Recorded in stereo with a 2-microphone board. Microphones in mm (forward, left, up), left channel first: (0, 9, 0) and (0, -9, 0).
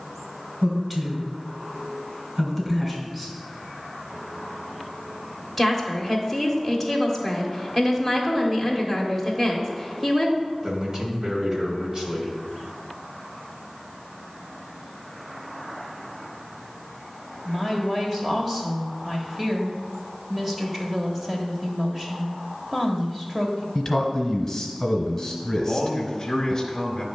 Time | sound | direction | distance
0.6 | a man speaking | 10° right (ahead or behind) | 2.5 m
5.6 | a woman speaking | 5° right (ahead or behind) | 1.2 m
10.6 | a man speaking | 45° right (ahead or behind) | 1.8 m
17.4 | a woman speaking | 20° right (ahead or behind) | 1.3 m
23.8 | a man speaking | 20° left (ahead or behind) | 1.4 m
25.6 | a man speaking | 30° left (ahead or behind) | 1.0 m